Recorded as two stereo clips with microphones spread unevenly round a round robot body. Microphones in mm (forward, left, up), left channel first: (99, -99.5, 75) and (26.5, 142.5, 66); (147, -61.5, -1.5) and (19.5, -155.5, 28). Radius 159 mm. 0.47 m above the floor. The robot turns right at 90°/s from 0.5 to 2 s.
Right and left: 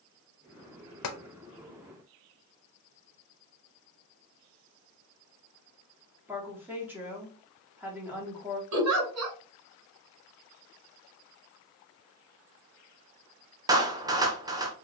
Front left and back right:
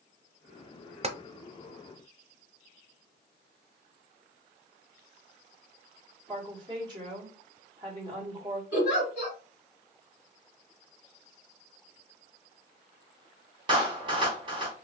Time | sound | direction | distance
1.0 | tapping | 90° right | 0.6 m
6.3 | a woman speaking | 170° left | 1.3 m
8.7 | a giggle | 90° left | 2 m
13.7 | a clap | 165° left | 0.7 m